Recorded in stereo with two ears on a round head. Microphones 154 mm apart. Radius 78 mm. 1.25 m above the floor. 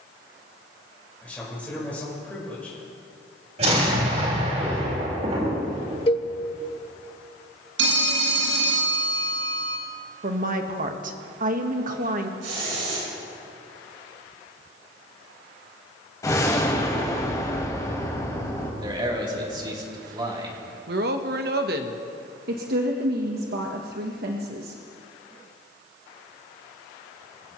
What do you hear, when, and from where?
1.2 s a man speaking: 10° left (ahead or behind), 5 m
3.6 s an explosion: 40° right (ahead or behind), 4.5 m
6.1 s a cowbell: 30° left (ahead or behind), 1.0 m
7.8 s a phone ringing: 75° right (ahead or behind), 1.2 m
10.2 s a woman speaking: 50° right (ahead or behind), 1.4 m
12.4 s a hiss: 85° right, 7 m
16.2 s a whoosh: 20° left (ahead or behind), 2.5 m
18.8 s a man speaking: 30° right (ahead or behind), 3.5 m
20.9 s a woman speaking: 60° right (ahead or behind), 1.0 m
22.5 s a woman speaking: 60° right (ahead or behind), 1.1 m